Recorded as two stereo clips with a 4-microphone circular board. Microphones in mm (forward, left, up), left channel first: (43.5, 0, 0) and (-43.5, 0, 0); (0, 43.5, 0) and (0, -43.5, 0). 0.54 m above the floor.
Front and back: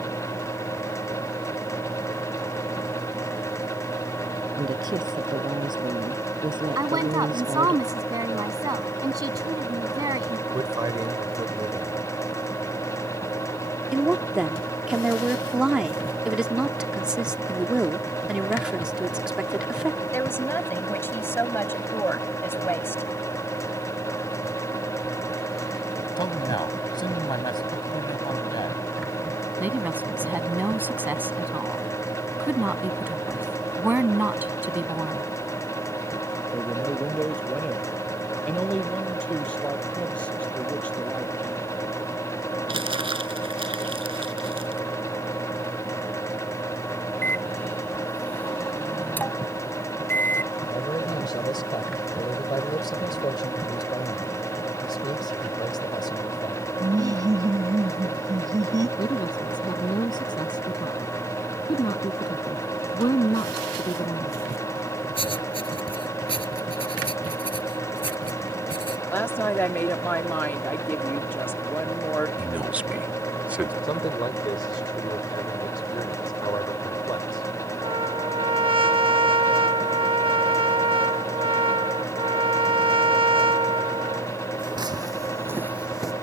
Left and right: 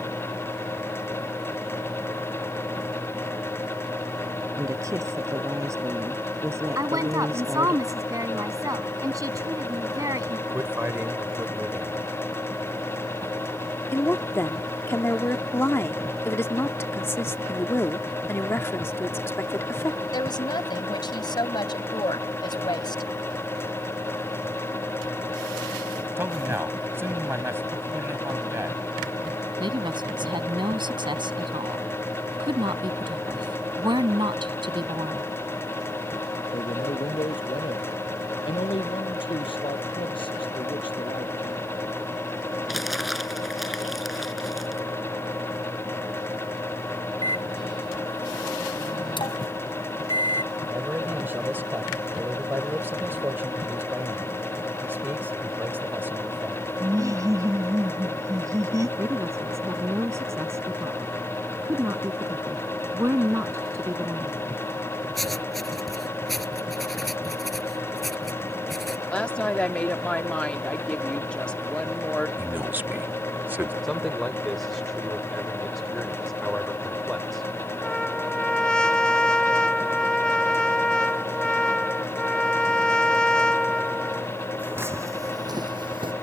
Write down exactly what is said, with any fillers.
And a kiss of the wise woman was like I went up and saw Missus Berry myself, and she treated me very Quit fighting and quit moving. In what, then, can their work lie, if it is not to consist in the will, and in reference to its expected effect? There was nothing which he so much adored as waste. Tell me now, send me my message on the day. Lady Russell's had no success at all. Could not be put up with. Were not to be borne. There were no windows whatever, and only one or two slight crevices for which the light came. Ever again shall this cup, delivered by the lips of misfortune, used by man. He speaks, he breaks the vessel with death. Lady Russell's had no success at all. Could not be put up with. Were not to be borne. Last night I made up my mind I'd give you just one more. He knows me. Since something like this should be with every experience, however complex.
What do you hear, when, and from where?
4.6 s a woman speaking: 145° right; by 7.8 s 150° right
6.8 s a woman speaking: 140° right
10.5 s a man speaking: 150° right
13.9 s a woman speaking: 110° left
20.1 s a woman speaking: 60° left
26.2 s a man speaking: 30° right
29.6 s a woman speaking: 115° right
36.5 s a man speaking: 75° left
42.7 s crumpling: straight behind
47.2 s a microwave: 65° left
50.7 s a man speaking: 30° right
56.8 s laughter: 140° right
59.0 s a woman speaking: 30° right
65.2 s writing: straight ahead
69.1 s a woman speaking: 30° left
72.4 s a man speaking: 125° right
73.8 s a man speaking: 5° left
77.8 s a trumpet: 170° left
84.6 s footsteps: 160° right; by 86.1 s 90° right